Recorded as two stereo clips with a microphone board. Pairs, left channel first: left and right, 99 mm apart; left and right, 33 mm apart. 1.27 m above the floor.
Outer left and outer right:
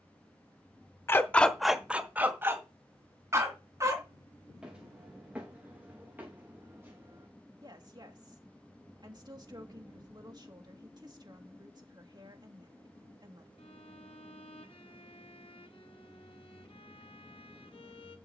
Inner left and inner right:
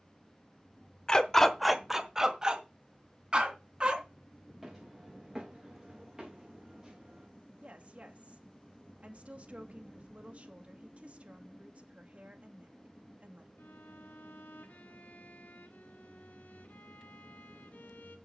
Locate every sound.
1.1 s a dog barking: 25° left (ahead or behind), 1.0 m; by 4.0 s 30° right (ahead or behind), 4 m
4.6 s footsteps: 10° right (ahead or behind), 5 m; by 7.3 s 25° right (ahead or behind), 5 m
7.6 s a woman speaking: 45° right (ahead or behind), 2.0 m
13.6 s a violin: 65° left (ahead or behind), 1.2 m